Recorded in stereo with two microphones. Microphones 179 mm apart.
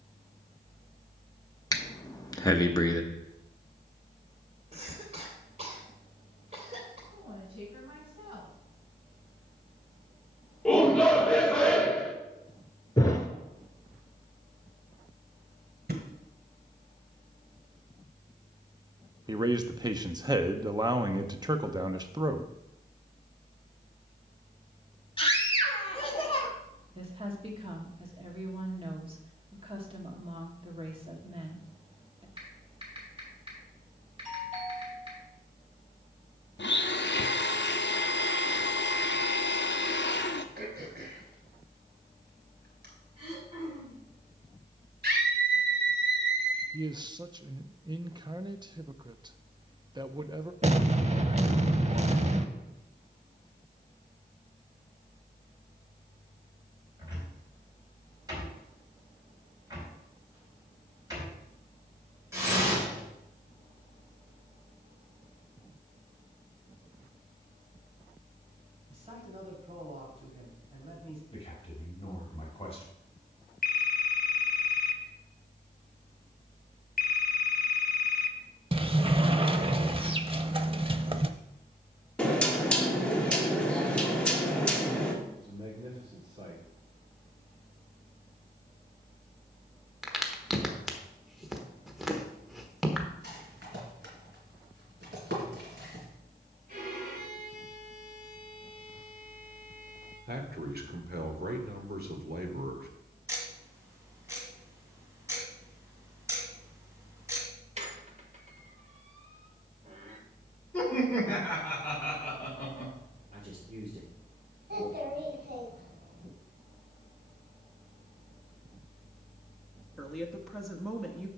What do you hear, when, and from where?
1.7 s breathing: 20° left (ahead or behind), 0.8 m
4.7 s a cough: 40° right (ahead or behind), 2.5 m
7.1 s a woman speaking: 30° right (ahead or behind), 4 m
10.7 s a shout: 5° left (ahead or behind), 1.2 m
13.0 s a thud: 20° left (ahead or behind), 1.2 m
15.9 s a thud: 60° right (ahead or behind), 1.4 m
19.3 s a man speaking: 25° right (ahead or behind), 0.7 m
25.2 s a scream: 30° left (ahead or behind), 1.4 m
26.9 s a woman speaking: 30° right (ahead or behind), 1.7 m
32.4 s typing on a keyboard: 30° right (ahead or behind), 5 m
34.2 s a doorbell: 35° right (ahead or behind), 5 m
36.6 s a blender: 80° left, 0.5 m
40.5 s throat clearing: 70° right (ahead or behind), 3.5 m
43.2 s throat clearing: 30° right (ahead or behind), 4.5 m
45.0 s a scream: 65° right (ahead or behind), 3 m
46.7 s a man speaking: 25° right (ahead or behind), 0.5 m
50.6 s an explosion: 40° right (ahead or behind), 0.6 m
57.0 s a cupboard door: 20° right (ahead or behind), 5 m
62.3 s dripping: 15° right (ahead or behind), 3 m
68.9 s a man speaking: 35° right (ahead or behind), 3.5 m
71.3 s a man speaking: 30° left (ahead or behind), 2 m
73.6 s a phone ringing: 55° left (ahead or behind), 0.8 m
78.7 s a sliding door: 30° right (ahead or behind), 0.5 m
82.2 s knocking: 5° left (ahead or behind), 1.4 m
85.2 s a man speaking: 35° right (ahead or behind), 1.6 m
90.0 s a crack: centre (ahead or behind), 1.1 m
93.2 s a rattle: 75° right (ahead or behind), 2.5 m
96.7 s a violin: 50° right (ahead or behind), 2 m
100.3 s a man speaking: 65° right (ahead or behind), 1.7 m
103.3 s ticking: 15° right (ahead or behind), 2 m
107.8 s a squeak: 40° right (ahead or behind), 1.1 m
110.7 s laughter: 10° left (ahead or behind), 2.5 m
113.3 s a man speaking: 50° right (ahead or behind), 2 m
114.7 s a child speaking: 70° right (ahead or behind), 3.5 m
120.0 s a woman speaking: centre (ahead or behind), 1.1 m